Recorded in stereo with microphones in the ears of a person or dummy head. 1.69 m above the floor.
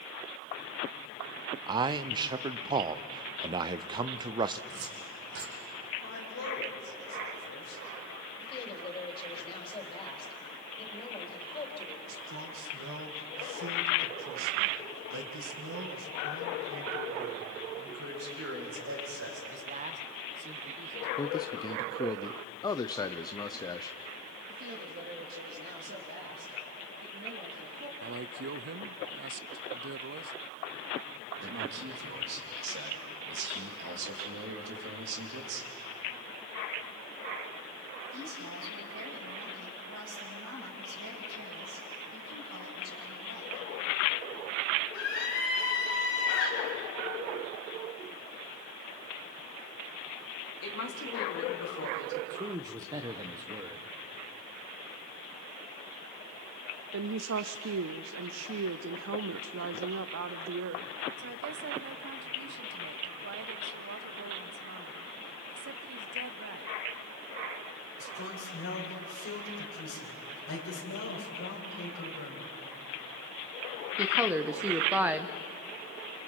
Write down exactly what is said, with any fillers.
I am Shepherd Paul, and I have come to Russell's. The field of literature is now so vast that no one can hope to be expressed. Now seem to prosper, like this knowledge of you could experience excess. This last seemed to be easy. Corvus began to curl the other side of his mustache. The field of literature is now so vast that no one can hope. Shall I kill him? Asked Daedalus. The Marquis of yours, he said. Is he also familiar with your family secrets? These matters were very immediate, whilst the Mama was very curious. You can call it whichever you like. It must have been written before he took Scrooge was better than his word. Then he saw spears and shields and helmets rising up out of the earth. So I guess I have no contribution to make to quiet Walter Bowman's harmony, except that he's dead right. Strong smell filled the prison, like the smell of brown paper burning. He colored as he replied.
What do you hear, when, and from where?
1.7 s a man speaking: 20° right (ahead or behind), 0.5 m
4.7 s a cupboard door: 60° right (ahead or behind), 3 m
6.0 s a man speaking: 60° left (ahead or behind), 6 m
8.4 s a woman speaking: 30° left (ahead or behind), 3.5 m
12.1 s a man speaking: 80° right, 2 m
17.8 s a man speaking: 65° right (ahead or behind), 8 m
19.5 s a man speaking: 45° right (ahead or behind), 1.4 m
21.2 s a man speaking: 20° left (ahead or behind), 0.6 m
24.5 s a woman speaking: 55° right (ahead or behind), 2.5 m
28.0 s a man speaking: 55° right (ahead or behind), 0.6 m
31.4 s a man speaking: 70° right (ahead or behind), 2.5 m
38.1 s a woman speaking: 70° right (ahead or behind), 8 m
44.9 s a scream: 60° left (ahead or behind), 9.5 m
50.6 s a woman speaking: 75° left (ahead or behind), 3 m
52.3 s a man speaking: 15° right (ahead or behind), 0.8 m
56.9 s a woman speaking: 75° right (ahead or behind), 0.5 m
61.2 s a woman speaking: 50° right (ahead or behind), 0.9 m
68.0 s a man speaking: 65° left (ahead or behind), 6.5 m
74.0 s a woman speaking: 15° right (ahead or behind), 0.9 m